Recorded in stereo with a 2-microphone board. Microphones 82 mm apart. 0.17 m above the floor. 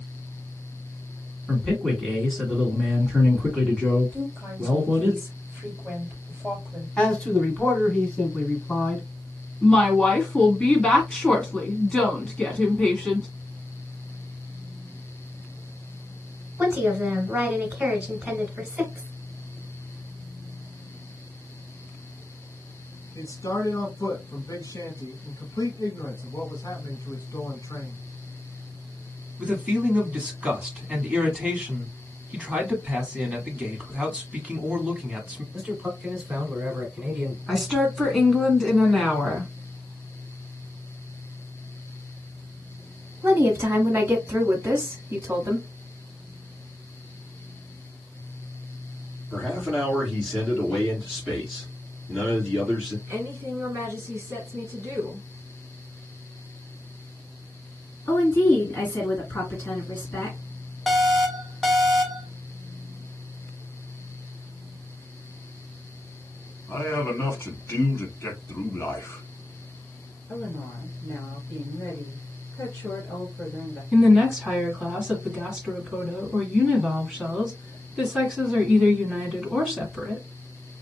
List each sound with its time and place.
1.5 s a man speaking: 5° left (ahead or behind), 1.9 m
4.1 s a woman speaking: 15° right (ahead or behind), 3.5 m
7.0 s a man speaking: 10° left (ahead or behind), 1.3 m
9.6 s a woman speaking: 10° left (ahead or behind), 1.7 m
16.6 s a woman speaking: 15° right (ahead or behind), 1.2 m
23.1 s a man speaking: 40° left (ahead or behind), 1.4 m
29.4 s a man speaking: 15° right (ahead or behind), 1.0 m
35.5 s a man speaking: 15° right (ahead or behind), 1.1 m
37.5 s a woman speaking: centre (ahead or behind), 1.3 m
43.2 s a woman speaking: 30° right (ahead or behind), 1.1 m
49.3 s a man speaking: centre (ahead or behind), 2.5 m
53.1 s a woman speaking: 30° right (ahead or behind), 3 m
58.1 s a woman speaking: 25° left (ahead or behind), 2.5 m
60.9 s an alarm: centre (ahead or behind), 0.9 m
66.7 s a man speaking: 30° left (ahead or behind), 1.1 m
70.3 s a woman speaking: 15° left (ahead or behind), 2 m
73.9 s a woman speaking: 5° right (ahead or behind), 1.8 m